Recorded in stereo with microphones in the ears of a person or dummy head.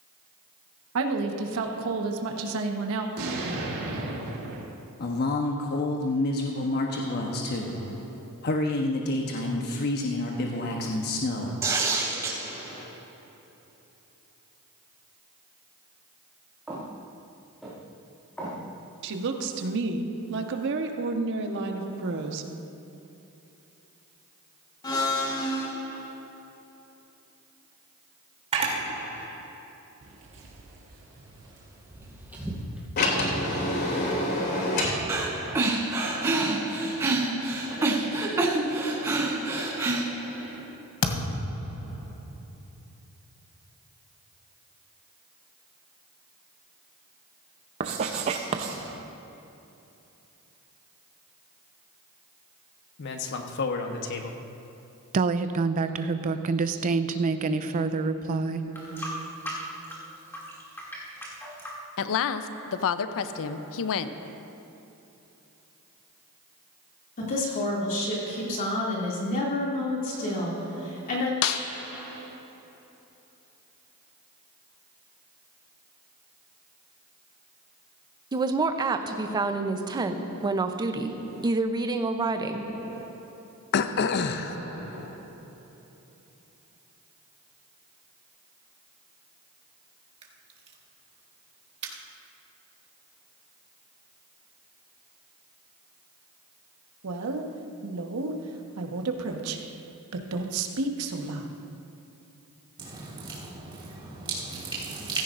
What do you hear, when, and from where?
0.9 s a woman speaking: 75° right (ahead or behind), 1.3 m
3.2 s an explosion: 80° right, 2.5 m
5.0 s a man speaking: 50° left (ahead or behind), 1.0 m
11.6 s tearing paper: 20° right (ahead or behind), 2.5 m
16.7 s footsteps: 5° right (ahead or behind), 5 m; by 18.6 s 10° left (ahead or behind), 5.5 m
19.0 s a woman speaking: 65° right (ahead or behind), 1.3 m
24.8 s a blender: 25° left (ahead or behind), 1.2 m
28.5 s a camera shutter: 30° right (ahead or behind), 3 m
30.0 s footsteps: 35° right (ahead or behind), 1.9 m; by 32.8 s 5° right (ahead or behind), 3 m
33.0 s a sliding door: 55° left (ahead or behind), 2.5 m
35.1 s breathing: 20° right (ahead or behind), 2 m
41.0 s a thud: 50° left (ahead or behind), 2 m
47.8 s writing: 25° right (ahead or behind), 0.6 m
53.0 s a man speaking: 60° left (ahead or behind), 1.2 m
55.1 s a woman speaking: 40° right (ahead or behind), 0.6 m
58.8 s a running tap: 10° left (ahead or behind), 2.5 m
62.0 s a woman speaking: 70° left (ahead or behind), 0.7 m
67.2 s a woman speaking: 45° left (ahead or behind), 2.5 m
71.4 s a snare drum: 75° left (ahead or behind), 0.8 m
78.3 s a woman speaking: 20° right (ahead or behind), 0.7 m
83.7 s throat clearing: 55° left (ahead or behind), 0.5 m
90.2 s a camera shutter: 35° right (ahead or behind), 1.6 m
97.0 s a woman speaking: 85° right, 1.4 m
102.8 s dripping: 25° right (ahead or behind), 2.5 m